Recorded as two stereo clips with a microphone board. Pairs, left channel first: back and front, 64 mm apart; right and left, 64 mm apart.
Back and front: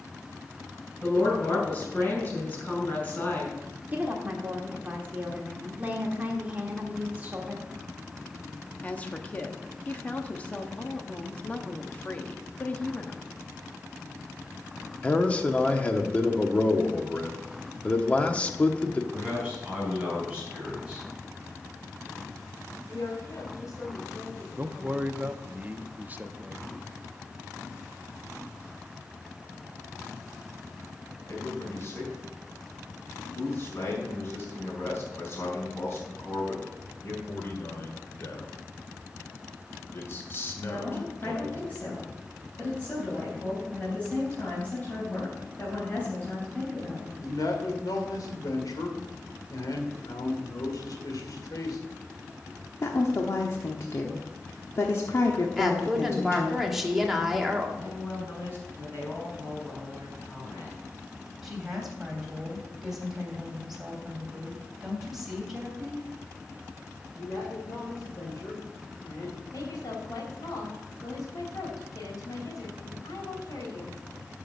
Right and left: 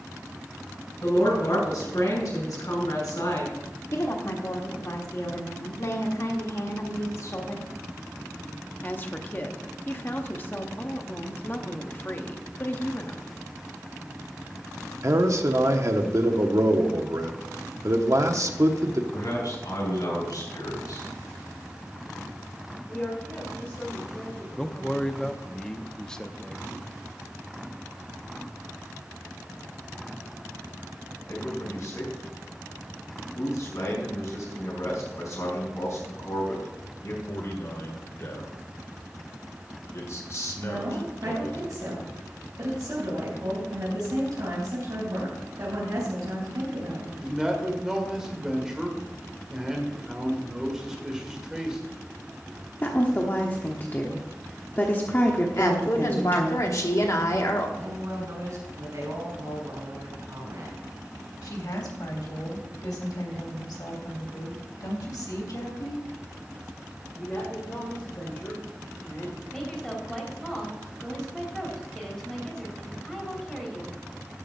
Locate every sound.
1.0 s a woman speaking: 115° right, 6 m
3.9 s a woman speaking: 60° right, 1.6 m
8.8 s a woman speaking: 125° right, 1.0 m
15.0 s a man speaking: 115° left, 1.0 m
19.1 s a man speaking: 75° right, 5.5 m
22.9 s a woman speaking: 140° right, 3 m
24.6 s a man speaking: 25° right, 0.7 m
31.3 s a man speaking: 125° right, 4 m
37.2 s a man speaking: 130° right, 2.5 m
40.6 s a woman speaking: 115° left, 3.5 m
47.2 s a man speaking: 175° left, 2.5 m
52.8 s a woman speaking: 145° right, 1.1 m
55.6 s a woman speaking: 85° right, 1.6 m
57.8 s a man speaking: 125° left, 6 m
61.4 s a woman speaking: 85° right, 3 m
67.2 s a man speaking: 135° right, 2.5 m
69.5 s a woman speaking: 170° right, 3.5 m